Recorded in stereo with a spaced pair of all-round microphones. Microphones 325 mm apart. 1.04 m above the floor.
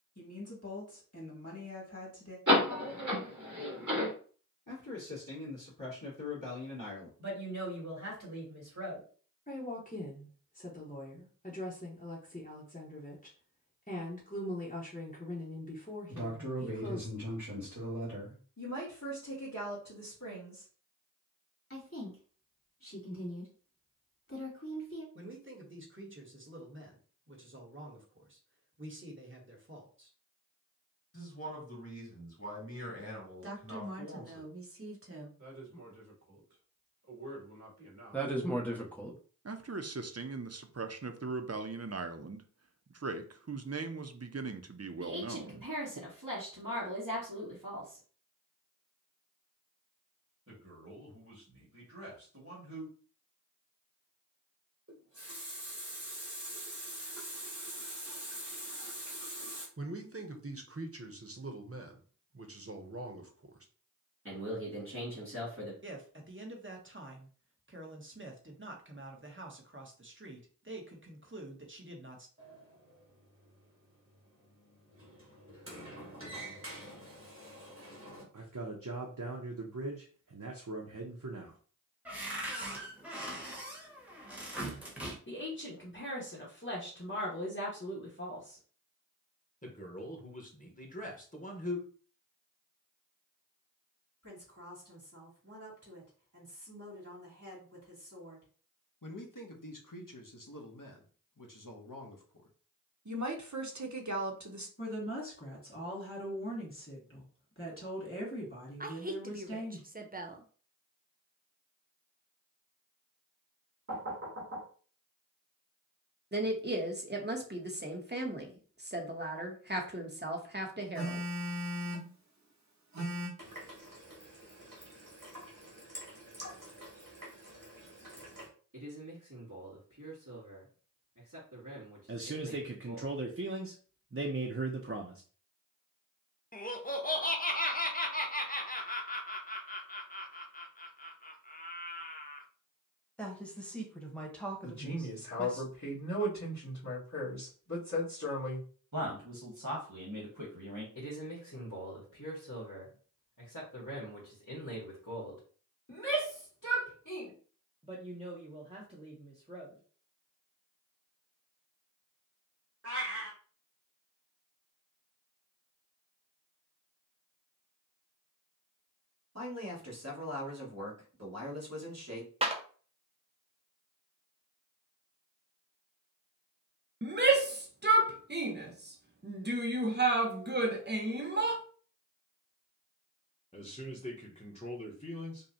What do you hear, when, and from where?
0.1 s a woman speaking: 50° left (ahead or behind), 2 m
2.5 s a door slam: 65° right (ahead or behind), 2.0 m
4.7 s a man speaking: 85° left, 1.7 m
7.2 s a woman speaking: 55° right (ahead or behind), 3 m
9.5 s a woman speaking: 25° left (ahead or behind), 0.8 m
16.1 s a man speaking: 65° right (ahead or behind), 1.5 m
18.6 s a woman speaking: 55° left (ahead or behind), 1.3 m
21.7 s a woman speaking: 40° left (ahead or behind), 1.8 m
25.1 s a man speaking: 40° right (ahead or behind), 1.2 m
31.1 s a man speaking: 45° left (ahead or behind), 2.0 m
33.4 s a woman speaking: 45° right (ahead or behind), 1.0 m
35.4 s a woman speaking: 55° right (ahead or behind), 2.5 m
38.1 s a woman speaking: 5° left (ahead or behind), 0.7 m
39.5 s a man speaking: 50° right (ahead or behind), 0.5 m
45.0 s a woman speaking: 75° right (ahead or behind), 2.5 m
50.5 s a man speaking: 45° right (ahead or behind), 1.9 m
54.9 s a running tap: 60° right (ahead or behind), 2.0 m
59.8 s a man speaking: 45° right (ahead or behind), 0.7 m
64.2 s a man speaking: 40° right (ahead or behind), 2.5 m
65.8 s a man speaking: 40° right (ahead or behind), 0.9 m
72.4 s a sliding door: 40° right (ahead or behind), 1.7 m
78.3 s a man speaking: 70° right (ahead or behind), 0.7 m
82.0 s a cupboard door: 5° right (ahead or behind), 0.9 m
85.3 s a woman speaking: 35° left (ahead or behind), 0.9 m
89.6 s a man speaking: 25° left (ahead or behind), 1.0 m
94.2 s a woman speaking: 50° right (ahead or behind), 2.5 m
99.0 s a man speaking: 75° left (ahead or behind), 0.8 m
103.0 s a woman speaking: 60° right (ahead or behind), 0.8 m
104.8 s a woman speaking: 40° left (ahead or behind), 1.8 m
108.8 s a woman speaking: 25° right (ahead or behind), 0.6 m
113.9 s knocking: 45° right (ahead or behind), 2.5 m
116.3 s a woman speaking: 30° right (ahead or behind), 0.9 m
121.0 s a phone buzzing: 55° right (ahead or behind), 0.9 m
123.4 s a running tap: 80° right, 1.5 m
128.7 s a man speaking: 75° right (ahead or behind), 2.5 m
132.1 s a man speaking: 40° right (ahead or behind), 0.5 m
136.5 s laughter: 25° left (ahead or behind), 0.7 m
143.2 s a woman speaking: 5° left (ahead or behind), 1.0 m
144.6 s a man speaking: 55° left (ahead or behind), 1.5 m
148.9 s a man speaking: 75° right (ahead or behind), 1.3 m
150.9 s a man speaking: 75° left (ahead or behind), 1.4 m
155.9 s a shout: 70° left (ahead or behind), 1.8 m
157.8 s a woman speaking: 20° right (ahead or behind), 0.8 m
162.8 s a cat meowing: 45° right (ahead or behind), 2.5 m
169.3 s a man speaking: 55° right (ahead or behind), 1.4 m
172.4 s a clap: 20° right (ahead or behind), 0.6 m
177.0 s a shout: 30° right (ahead or behind), 0.6 m
183.5 s a man speaking: 20° left (ahead or behind), 0.7 m